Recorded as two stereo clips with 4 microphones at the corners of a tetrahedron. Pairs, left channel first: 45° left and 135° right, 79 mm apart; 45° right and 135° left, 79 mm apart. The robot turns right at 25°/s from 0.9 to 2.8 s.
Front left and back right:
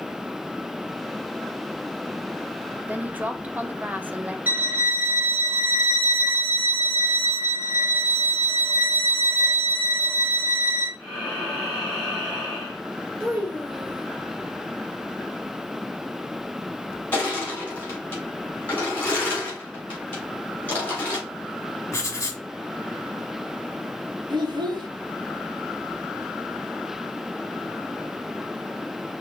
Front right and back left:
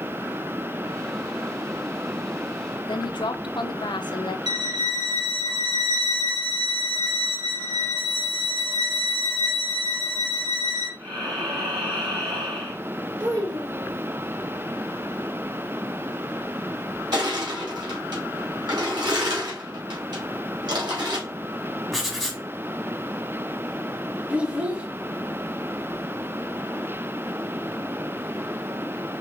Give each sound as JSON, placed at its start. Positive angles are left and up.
{"t": 2.9, "sound": "a woman speaking", "azimuth_deg": -65, "distance_m": 0.6}
{"t": 4.5, "sound": "a violin", "azimuth_deg": 155, "distance_m": 1.1}
{"t": 11.0, "sound": "breathing", "azimuth_deg": 130, "distance_m": 2.5}
{"t": 13.2, "sound": "a child speaking", "azimuth_deg": 160, "distance_m": 1.4}
{"t": 17.1, "sound": "crushing", "azimuth_deg": 105, "distance_m": 2.0}
{"t": 21.9, "sound": "writing", "azimuth_deg": 50, "distance_m": 1.0}
{"t": 24.3, "sound": "a child speaking", "azimuth_deg": -150, "distance_m": 1.1}